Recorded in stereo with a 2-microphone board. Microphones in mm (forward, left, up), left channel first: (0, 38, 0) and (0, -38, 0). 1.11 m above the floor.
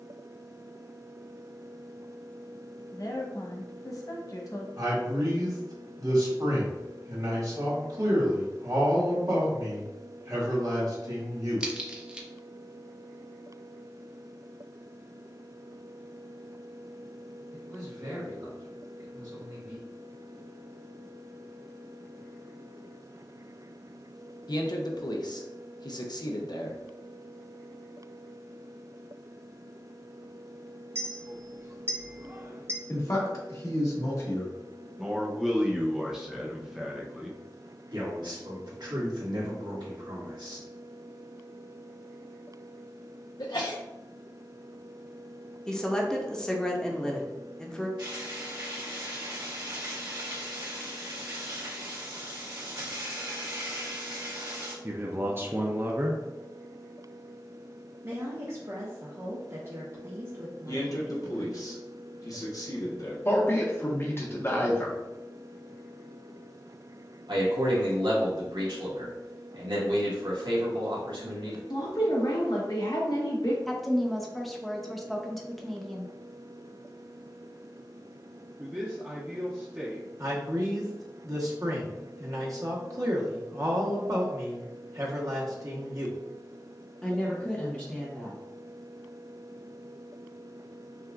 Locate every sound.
2.9 s a woman speaking: 50° left (ahead or behind), 0.9 m
4.8 s a man speaking: 55° right (ahead or behind), 1.6 m
11.6 s a crack: 10° right (ahead or behind), 0.6 m
17.5 s a man speaking: 60° right (ahead or behind), 1.7 m
24.5 s a man speaking: 65° left (ahead or behind), 0.6 m
30.9 s a clink: 30° right (ahead or behind), 0.5 m
32.9 s a man speaking: 45° left (ahead or behind), 1.5 m
35.0 s a man speaking: 5° right (ahead or behind), 0.8 m
37.9 s a man speaking: 80° right, 1.8 m
43.4 s a sneeze: 70° left (ahead or behind), 0.5 m
45.7 s a woman speaking: 10° left (ahead or behind), 0.7 m
48.0 s frying: 75° right (ahead or behind), 2.0 m
54.8 s a man speaking: 30° right (ahead or behind), 0.6 m
58.0 s a woman speaking: 35° right (ahead or behind), 0.8 m
60.7 s a man speaking: 50° left (ahead or behind), 1.1 m
63.2 s a man speaking: 30° left (ahead or behind), 1.2 m
67.3 s a man speaking: 80° right, 1.4 m
71.7 s a woman speaking: 60° left (ahead or behind), 1.3 m
73.7 s a woman speaking: centre (ahead or behind), 0.7 m
78.6 s a man speaking: 20° right (ahead or behind), 0.5 m
80.2 s a man speaking: 50° right (ahead or behind), 1.1 m
87.0 s a woman speaking: 15° left (ahead or behind), 0.7 m